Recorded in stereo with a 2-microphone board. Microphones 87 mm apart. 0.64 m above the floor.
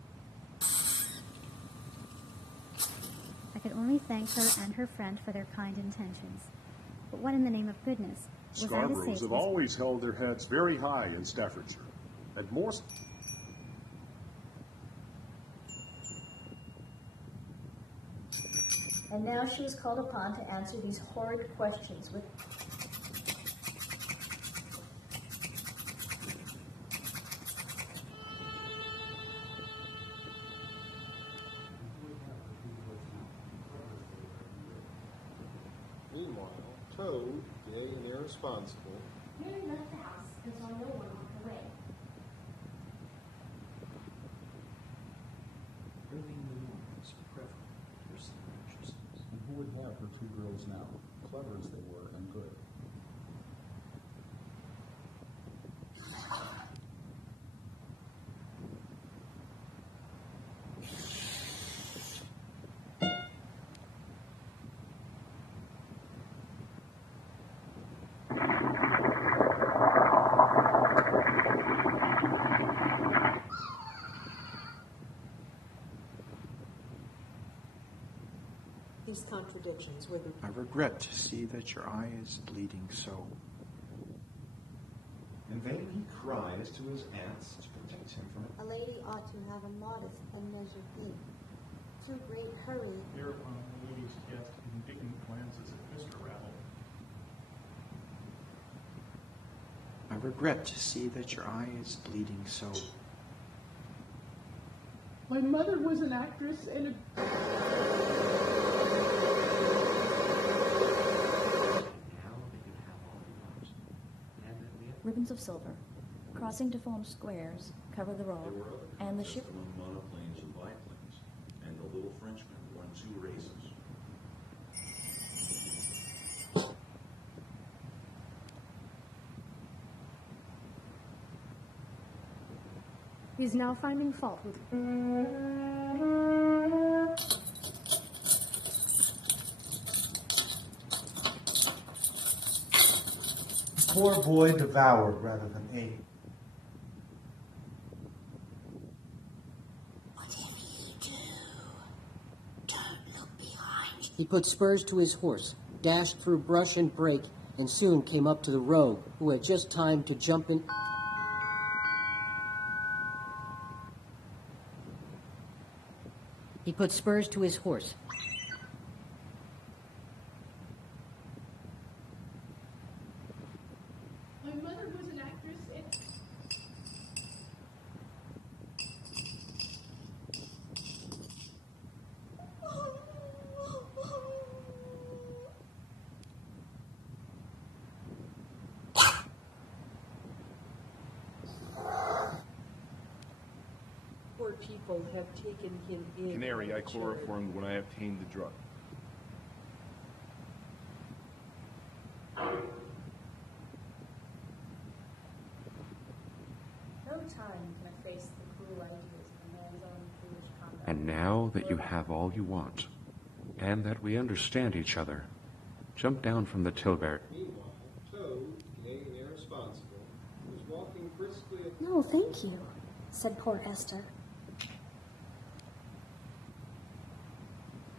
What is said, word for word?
I could only thank her and her friend for their kind intentions. But what in the name of goodness was I to say? Scarboroughs have always held their heads very high in Staffordshire, and more... And now she was called upon to answer these horrid questions with... Meanwhile, Toad, gay and irresponsible, nearly left the house and saw no one on the way. Early in the morning was preferable to her summer exercise. And who would have her two girls now, clever as they were and good? These contradictions were the... I regret to see that your eye is bleeding so. In vain he cries to his aunts to protect him from it. A lady ought to have a modest and measured gait. Too great hurry. Hereupon the ladies cast indignant glances at Mister Rattle. I regret to see that your eye is bleeding so. My mother was an actress and a... Ribbons of silver, crossing to form squares, cover the road, and the ship... monoplanes and biplanes, and the little Frenchman won two races. He's now finding fault with... Poor boy devoured rather than ate. Whatever you do, don't look behind. He put spurs to his horse, dashed through brush and brake, and soon came up to the rogue, who had just time to jump in. He put spurs to his horse. People have taken him in. Canary, I chloroformed when I obtained the drug. No time can efface the cruel ideas of a man's own foolish conduct. And now that you have all you want, and that we understand each other, jump down from the Tilbury. Meanwhile, Toad, gay and irresponsible, was walking briskly. No, thank you, said poor Esther.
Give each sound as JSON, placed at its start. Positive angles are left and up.
{"t": 0.6, "sound": "a hiss", "side_deg": 75, "distance_m": 2.5}
{"t": 3.5, "sound": "a woman speaking", "side_deg": -25, "distance_m": 0.5}
{"t": 8.6, "sound": "a man speaking", "side_deg": -45, "distance_m": 1.1}
{"t": 12.9, "sound": "a bicycle bell", "side_deg": 60, "distance_m": 3.0}
{"t": 19.1, "sound": "a woman speaking", "side_deg": 35, "distance_m": 3.0}
{"t": 22.4, "sound": "scissors", "side_deg": -45, "distance_m": 2.5}
{"t": 28.1, "sound": "a violin", "side_deg": -75, "distance_m": 4.5}
{"t": 31.8, "sound": "a man speaking", "side_deg": 25, "distance_m": 6.5}
{"t": 36.1, "sound": "a man speaking", "side_deg": 55, "distance_m": 2.5}
{"t": 39.4, "sound": "a woman speaking", "side_deg": -25, "distance_m": 7.0}
{"t": 46.1, "sound": "a man speaking", "side_deg": -5, "distance_m": 9.0}
{"t": 49.3, "sound": "a man speaking", "side_deg": -75, "distance_m": 2.5}
{"t": 56.0, "sound": "a splash", "side_deg": -50, "distance_m": 3.0}
{"t": 60.8, "sound": "tearing paper", "side_deg": -30, "distance_m": 10.0}
{"t": 63.0, "sound": "a guitar", "side_deg": 20, "distance_m": 3.5}
{"t": 68.3, "sound": "boiling", "side_deg": 45, "distance_m": 1.4}
{"t": 73.5, "sound": "laughter", "side_deg": -25, "distance_m": 8.0}
{"t": 79.1, "sound": "a woman speaking", "side_deg": 65, "distance_m": 2.5}
{"t": 80.4, "sound": "a man speaking", "side_deg": -20, "distance_m": 1.0}
{"t": 85.5, "sound": "a man speaking", "side_deg": -40, "distance_m": 9.5}
{"t": 88.6, "sound": "a woman speaking", "side_deg": 40, "distance_m": 3.0}
{"t": 93.1, "sound": "a man speaking", "side_deg": 15, "distance_m": 5.0}
{"t": 100.1, "sound": "a man speaking", "side_deg": 10, "distance_m": 1.5}
{"t": 102.8, "sound": "a cowbell", "side_deg": 0, "distance_m": 1.5}
{"t": 105.3, "sound": "a woman speaking", "side_deg": -50, "distance_m": 1.7}
{"t": 107.2, "sound": "boiling", "side_deg": -40, "distance_m": 3.0}
{"t": 111.9, "sound": "a man speaking", "side_deg": -15, "distance_m": 6.5}
{"t": 115.0, "sound": "a woman speaking", "side_deg": 0, "distance_m": 1.1}
{"t": 118.4, "sound": "a man speaking", "side_deg": -10, "distance_m": 7.5}
{"t": 124.7, "sound": "a chime", "side_deg": 30, "distance_m": 3.0}
{"t": 126.6, "sound": "a snare drum", "side_deg": -65, "distance_m": 0.5}
{"t": 133.4, "sound": "a woman speaking", "side_deg": 30, "distance_m": 0.8}
{"t": 134.7, "sound": "a flute", "side_deg": 15, "distance_m": 4.5}
{"t": 137.2, "sound": "keys jangling", "side_deg": -60, "distance_m": 0.7}
{"t": 143.8, "sound": "a man speaking", "side_deg": -45, "distance_m": 4.0}
{"t": 150.2, "sound": "whispering", "side_deg": -65, "distance_m": 2.0}
{"t": 154.2, "sound": "a man speaking", "side_deg": -50, "distance_m": 0.8}
{"t": 160.7, "sound": "a bell", "side_deg": 45, "distance_m": 0.9}
{"t": 166.7, "sound": "a man speaking", "side_deg": -15, "distance_m": 0.6}
{"t": 168.1, "sound": "a ringtone", "side_deg": -55, "distance_m": 3.0}
{"t": 174.4, "sound": "a woman speaking", "side_deg": -65, "distance_m": 8.0}
{"t": 175.9, "sound": "a dropped coin", "side_deg": 15, "distance_m": 3.0}
{"t": 182.4, "sound": "crying", "side_deg": 75, "distance_m": 1.7}
{"t": 188.9, "sound": "a zipper", "side_deg": -70, "distance_m": 1.9}
{"t": 191.5, "sound": "a cat meowing", "side_deg": -45, "distance_m": 0.9}
{"t": 194.4, "sound": "a woman speaking", "side_deg": -70, "distance_m": 1.7}
{"t": 196.3, "sound": "a man speaking", "side_deg": 5, "distance_m": 0.8}
{"t": 202.4, "sound": "a clunk", "side_deg": -70, "distance_m": 4.5}
{"t": 207.1, "sound": "a woman speaking", "side_deg": -40, "distance_m": 3.5}
{"t": 210.9, "sound": "a man speaking", "side_deg": 15, "distance_m": 0.7}
{"t": 217.3, "sound": "a man speaking", "side_deg": -65, "distance_m": 7.5}
{"t": 221.8, "sound": "a woman speaking", "side_deg": 45, "distance_m": 1.5}
{"t": 224.6, "sound": "a finger snap", "side_deg": -55, "distance_m": 4.5}